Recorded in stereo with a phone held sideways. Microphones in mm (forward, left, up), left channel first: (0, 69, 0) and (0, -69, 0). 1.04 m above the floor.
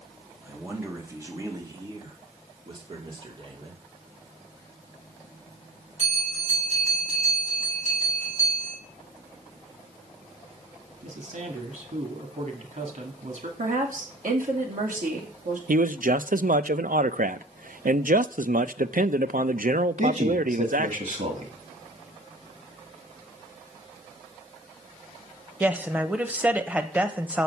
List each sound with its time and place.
0.4 s a man speaking: 10° right (ahead or behind), 2 m; by 3.8 s 40° right (ahead or behind), 3.5 m
6.0 s a bell: 50° right (ahead or behind), 6 m
11.0 s a man speaking: 60° right (ahead or behind), 2.5 m
13.6 s a woman speaking: 70° right (ahead or behind), 2.5 m
15.7 s a man speaking: 80° right, 0.5 m
20.0 s a man speaking: 60° right (ahead or behind), 2.5 m
25.6 s a woman speaking: 10° right (ahead or behind), 0.9 m